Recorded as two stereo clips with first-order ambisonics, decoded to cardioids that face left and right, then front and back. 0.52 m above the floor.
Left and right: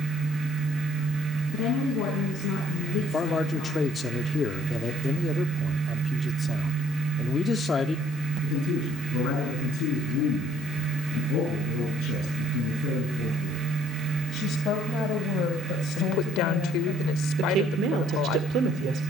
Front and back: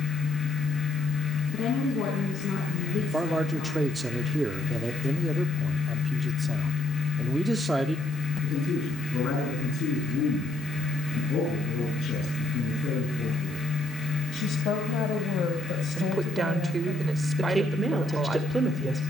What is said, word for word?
But Emily Wharton was not in the least. Far larger trade centered here than at any other point on Puget Sound. And we decided to continue, or rather continue moving and over the old chest between the third and fourth floor. She spoke not a word, but put down too that in spite of the mail touched at Plymouth, yes.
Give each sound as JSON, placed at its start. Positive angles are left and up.
{"t": 1.5, "sound": "a woman speaking", "azimuth_deg": 40, "distance_m": 6.5}
{"t": 3.0, "sound": "a man speaking", "azimuth_deg": 100, "distance_m": 0.9}
{"t": 8.4, "sound": "a man speaking", "azimuth_deg": 50, "distance_m": 8.0}
{"t": 14.3, "sound": "a woman speaking", "azimuth_deg": 30, "distance_m": 2.5}
{"t": 16.0, "sound": "a woman speaking", "azimuth_deg": 105, "distance_m": 1.8}
{"t": 17.4, "sound": "a woman speaking", "azimuth_deg": -100, "distance_m": 1.9}